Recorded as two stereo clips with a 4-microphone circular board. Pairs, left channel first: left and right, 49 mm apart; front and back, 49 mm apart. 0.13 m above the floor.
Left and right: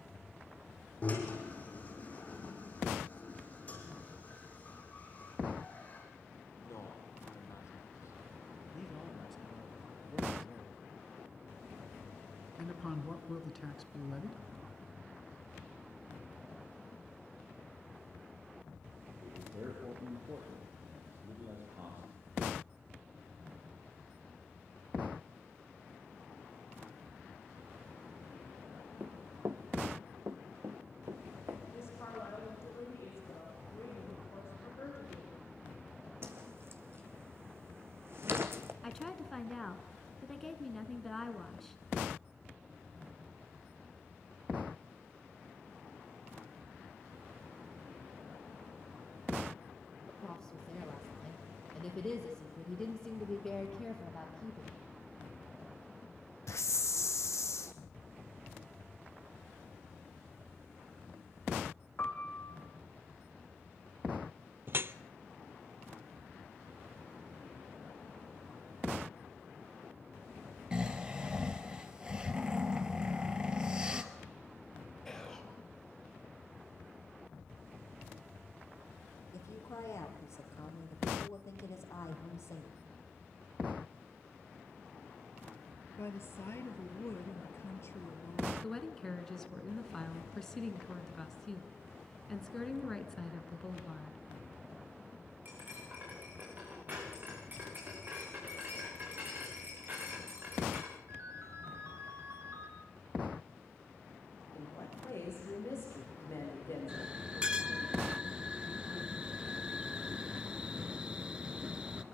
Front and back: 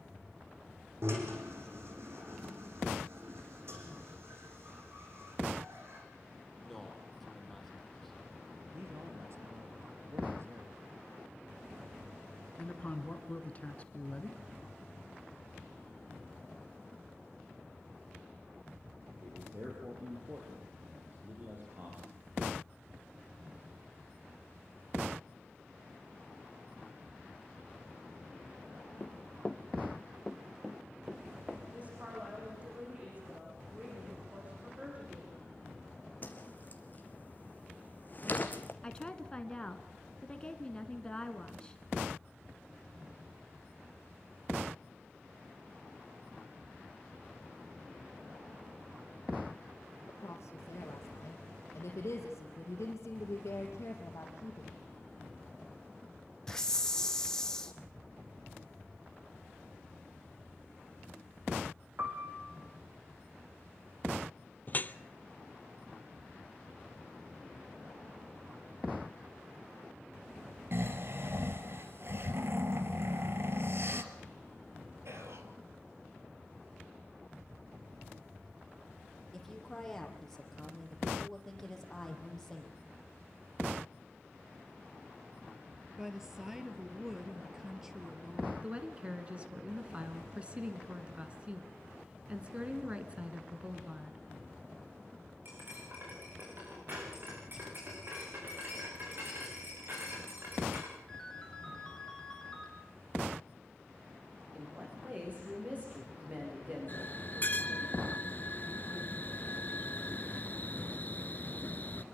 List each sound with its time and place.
1.0 s a drill: 150° left, 5.5 m
6.6 s a man speaking: 85° left, 5 m
8.7 s a man speaking: straight behind, 2 m
12.6 s a man speaking: 10° left, 1.7 m
19.2 s a man speaking: 135° right, 4.5 m
29.0 s running footsteps: 40° right, 0.9 m; by 31.6 s 105° right, 2.5 m
31.7 s a woman speaking: 125° left, 8.5 m
36.2 s a whoosh: 50° right, 1.8 m
38.8 s a woman speaking: 20° left, 1.2 m
50.1 s a woman speaking: 10° left, 3 m
56.5 s a hiss: 80° left, 1.8 m
62.0 s a piano: 135° left, 3.5 m
64.7 s dripping: 50° right, 0.6 m
70.7 s snoring: 160° right, 1.8 m
75.0 s whispering: 170° left, 3.5 m
79.3 s a woman speaking: 85° left, 4.5 m
86.0 s a woman speaking: 100° left, 2.5 m
88.6 s a woman speaking: 160° left, 1.8 m
95.5 s cutlery clinking: 140° right, 9 m
101.1 s a ringtone: 75° right, 4.5 m
104.5 s a woman speaking: 125° left, 9.5 m
106.9 s a bell: 25° right, 0.9 m